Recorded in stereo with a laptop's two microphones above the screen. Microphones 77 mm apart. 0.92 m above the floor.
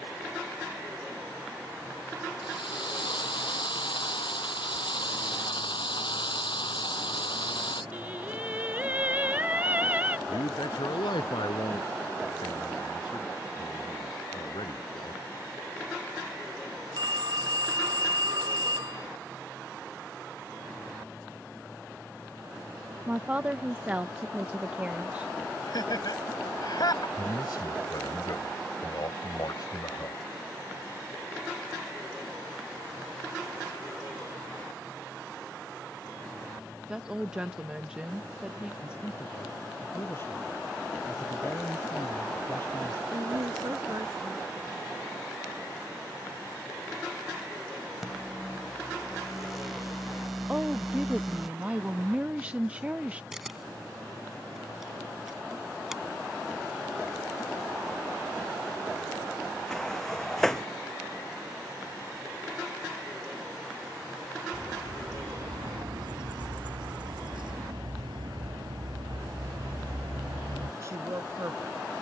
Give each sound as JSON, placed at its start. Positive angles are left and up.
{"t": 2.4, "sound": "a drill", "side_deg": 90}
{"t": 7.9, "sound": "singing", "side_deg": -20}
{"t": 10.3, "sound": "a man speaking", "side_deg": 85}
{"t": 16.9, "sound": "a phone ringing", "side_deg": -75}
{"t": 23.1, "sound": "a woman speaking", "side_deg": -20}
{"t": 25.7, "sound": "laughter", "side_deg": 60}
{"t": 27.2, "sound": "a man speaking", "side_deg": 55}
{"t": 36.9, "sound": "a woman speaking", "side_deg": -10}
{"t": 38.8, "sound": "a man speaking", "side_deg": 30}
{"t": 43.1, "sound": "a woman speaking", "side_deg": -55}
{"t": 48.0, "sound": "a microwave", "side_deg": 0}
{"t": 50.5, "sound": "a woman speaking", "side_deg": -20}
{"t": 53.3, "sound": "a camera shutter", "side_deg": -5}
{"t": 59.7, "sound": "a sliding door", "side_deg": 5}
{"t": 64.5, "sound": "a bird", "side_deg": -80}
{"t": 70.8, "sound": "a woman speaking", "side_deg": -35}